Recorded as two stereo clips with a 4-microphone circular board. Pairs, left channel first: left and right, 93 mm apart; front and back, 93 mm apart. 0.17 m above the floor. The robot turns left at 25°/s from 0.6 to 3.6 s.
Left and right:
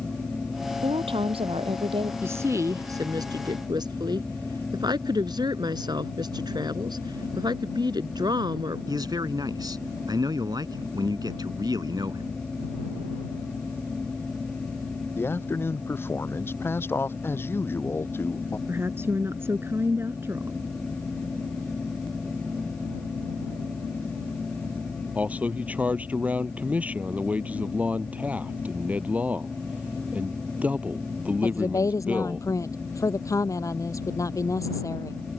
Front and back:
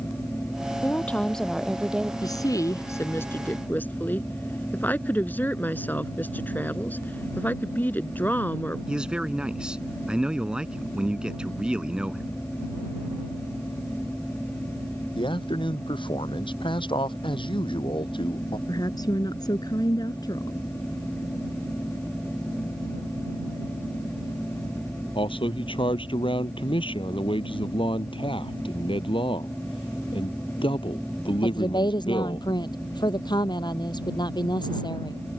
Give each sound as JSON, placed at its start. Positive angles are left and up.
{"t": 0.8, "sound": "a woman speaking", "azimuth_deg": -70}
{"t": 2.2, "sound": "a woman speaking", "azimuth_deg": -30}
{"t": 8.9, "sound": "a man speaking", "azimuth_deg": -105}
{"t": 15.2, "sound": "a man speaking", "azimuth_deg": 25}
{"t": 18.7, "sound": "a woman speaking", "azimuth_deg": -30}
{"t": 25.1, "sound": "a man speaking", "azimuth_deg": -15}
{"t": 31.4, "sound": "a woman speaking", "azimuth_deg": 35}